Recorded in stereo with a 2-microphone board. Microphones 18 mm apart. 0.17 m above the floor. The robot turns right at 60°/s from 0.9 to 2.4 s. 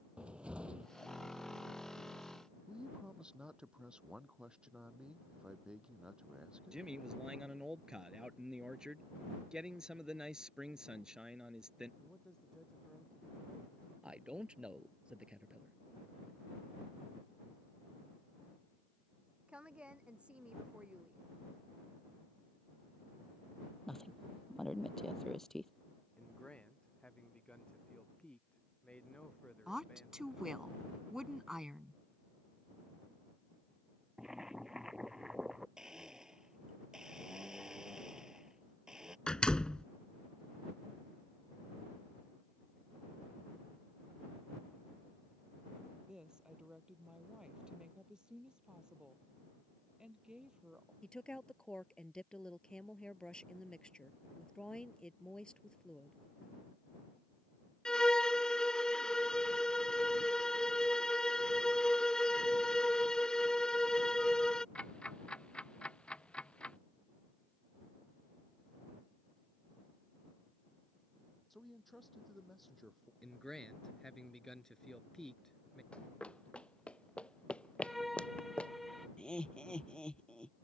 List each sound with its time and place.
0.2 s a cupboard door: 80° right
2.7 s a man speaking: 60° right (ahead or behind)
6.7 s a man speaking: 45° right (ahead or behind)
12.0 s a man speaking: 40° left (ahead or behind)
14.0 s a man speaking: 65° right (ahead or behind)
19.5 s a woman speaking: 80° right
23.9 s a woman speaking: 25° left (ahead or behind)
26.2 s a man speaking: 75° left (ahead or behind)
29.7 s a woman speaking: 30° right (ahead or behind)
34.2 s boiling: 25° right (ahead or behind)
35.8 s a blender: 40° right (ahead or behind)
39.3 s a door slam: 50° left (ahead or behind)
46.1 s a woman speaking: 40° right (ahead or behind)
51.0 s a woman speaking: 45° left (ahead or behind)
57.9 s a violin: 35° left (ahead or behind)
64.8 s ticking: 70° left (ahead or behind)
71.5 s a man speaking: 10° left (ahead or behind)
73.2 s a man speaking: 30° left (ahead or behind)
75.9 s running footsteps: 80° left
77.8 s a violin: 5° right (ahead or behind)
79.2 s laughter: 60° left (ahead or behind)